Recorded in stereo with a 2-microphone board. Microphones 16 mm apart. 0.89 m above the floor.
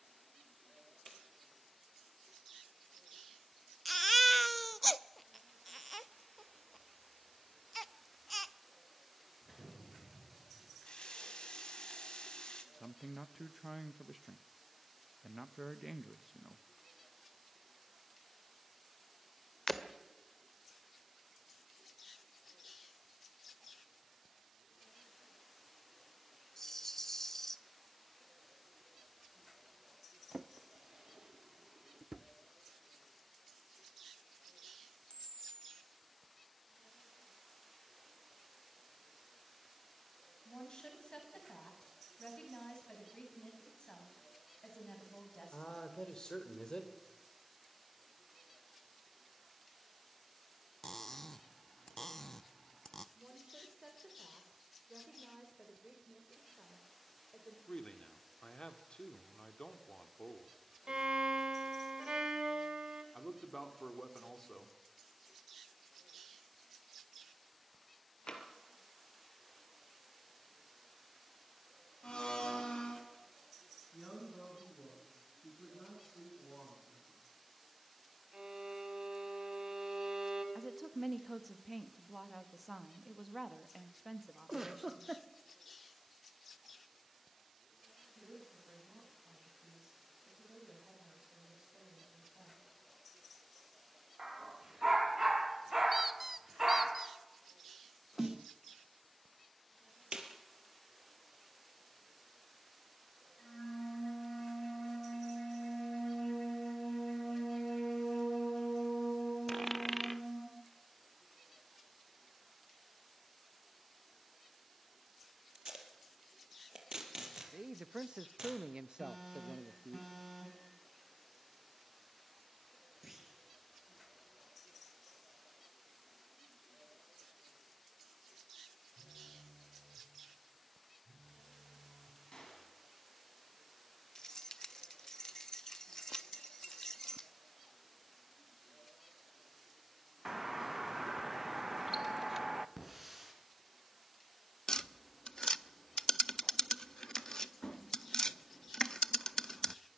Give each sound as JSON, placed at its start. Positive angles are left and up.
{"t": 1.1, "sound": "a snare drum", "side_deg": 5, "distance_m": 3.5}
{"t": 3.9, "sound": "a baby crying", "side_deg": 10, "distance_m": 0.5}
{"t": 9.4, "sound": "an explosion", "side_deg": -5, "distance_m": 6.5}
{"t": 10.8, "sound": "a running tap", "side_deg": 85, "distance_m": 1.6}
{"t": 12.7, "sound": "a man speaking", "side_deg": 0, "distance_m": 0.6}
{"t": 19.7, "sound": "breaking glass", "side_deg": 5, "distance_m": 1.5}
{"t": 26.6, "sound": "a rattle", "side_deg": 20, "distance_m": 0.7}
{"t": 30.3, "sound": "a drawer", "side_deg": -45, "distance_m": 0.5}
{"t": 35.1, "sound": "a camera shutter", "side_deg": 70, "distance_m": 2.5}
{"t": 40.5, "sound": "a woman speaking", "side_deg": 75, "distance_m": 6.0}
{"t": 45.5, "sound": "a man speaking", "side_deg": 60, "distance_m": 3.0}
{"t": 50.8, "sound": "cutlery clinking", "side_deg": 15, "distance_m": 0.6}
{"t": 53.1, "sound": "a woman speaking", "side_deg": -60, "distance_m": 3.0}
{"t": 57.7, "sound": "a man speaking", "side_deg": 80, "distance_m": 2.0}
{"t": 60.9, "sound": "a violin", "side_deg": -85, "distance_m": 3.0}
{"t": 63.1, "sound": "a man speaking", "side_deg": 30, "distance_m": 2.5}
{"t": 68.3, "sound": "tapping", "side_deg": 80, "distance_m": 3.5}
{"t": 72.0, "sound": "a blender", "side_deg": 80, "distance_m": 4.5}
{"t": 73.9, "sound": "a man speaking", "side_deg": 20, "distance_m": 9.5}
{"t": 78.3, "sound": "a violin", "side_deg": -45, "distance_m": 2.5}
{"t": 80.5, "sound": "a woman speaking", "side_deg": 10, "distance_m": 1.7}
{"t": 84.5, "sound": "a giggle", "side_deg": -35, "distance_m": 1.5}
{"t": 88.2, "sound": "a woman speaking", "side_deg": -60, "distance_m": 8.0}
{"t": 94.2, "sound": "a dog barking", "side_deg": -35, "distance_m": 6.0}
{"t": 95.9, "sound": "a squeak", "side_deg": -25, "distance_m": 0.8}
{"t": 98.2, "sound": "a snare drum", "side_deg": -35, "distance_m": 0.8}
{"t": 100.1, "sound": "a snare drum", "side_deg": -80, "distance_m": 4.0}
{"t": 103.4, "sound": "a flute", "side_deg": 80, "distance_m": 7.0}
{"t": 109.5, "sound": "a dropped coin", "side_deg": 20, "distance_m": 0.6}
{"t": 115.5, "sound": "tape being pulled", "side_deg": -45, "distance_m": 3.5}
{"t": 117.5, "sound": "a man speaking", "side_deg": -60, "distance_m": 0.6}
{"t": 119.0, "sound": "an alarm", "side_deg": 10, "distance_m": 9.0}
{"t": 123.0, "sound": "a clunk", "side_deg": -25, "distance_m": 5.0}
{"t": 129.0, "sound": "a phone buzzing", "side_deg": -45, "distance_m": 9.5}
{"t": 132.3, "sound": "a gunshot", "side_deg": 60, "distance_m": 6.5}
{"t": 134.2, "sound": "keys jangling", "side_deg": 45, "distance_m": 0.6}
{"t": 140.2, "sound": "a doorbell", "side_deg": -25, "distance_m": 0.8}
{"t": 142.8, "sound": "a hiss", "side_deg": -5, "distance_m": 6.5}
{"t": 144.7, "sound": "tapping", "side_deg": 40, "distance_m": 0.5}